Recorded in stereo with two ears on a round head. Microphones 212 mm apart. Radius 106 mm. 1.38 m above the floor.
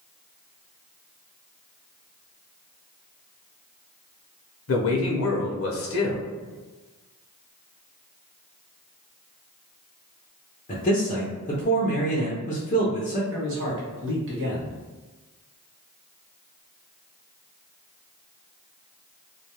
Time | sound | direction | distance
4.7 | a man speaking | 65° left (ahead or behind) | 0.8 m
10.7 | a man speaking | 30° left (ahead or behind) | 0.7 m
13.3 | a man speaking | 60° right (ahead or behind) | 1.1 m